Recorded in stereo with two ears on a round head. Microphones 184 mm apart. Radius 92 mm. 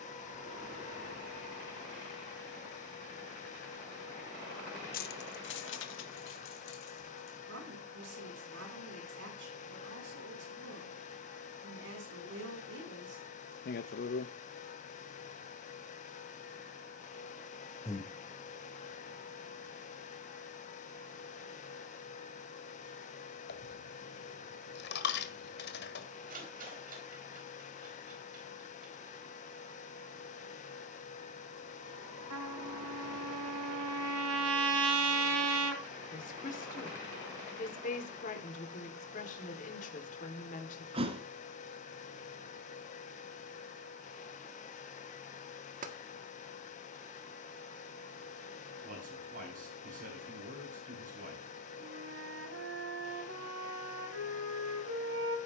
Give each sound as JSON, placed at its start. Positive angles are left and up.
{"t": 4.9, "sound": "keys jangling", "side_deg": 40, "distance_m": 0.6}
{"t": 7.5, "sound": "a woman speaking", "side_deg": -60, "distance_m": 9.5}
{"t": 13.7, "sound": "a man speaking", "side_deg": 50, "distance_m": 0.6}
{"t": 17.9, "sound": "breathing", "side_deg": 15, "distance_m": 1.3}
{"t": 23.5, "sound": "a dropped coin", "side_deg": 55, "distance_m": 1.7}
{"t": 26.3, "sound": "a rattle", "side_deg": -45, "distance_m": 4.0}
{"t": 32.3, "sound": "a trumpet", "side_deg": -85, "distance_m": 3.0}
{"t": 36.1, "sound": "a woman speaking", "side_deg": 40, "distance_m": 3.0}
{"t": 40.9, "sound": "a thud", "side_deg": -30, "distance_m": 1.4}
{"t": 45.8, "sound": "tapping", "side_deg": -40, "distance_m": 1.7}
{"t": 48.8, "sound": "a man speaking", "side_deg": -40, "distance_m": 8.5}
{"t": 51.8, "sound": "a flute", "side_deg": -65, "distance_m": 8.0}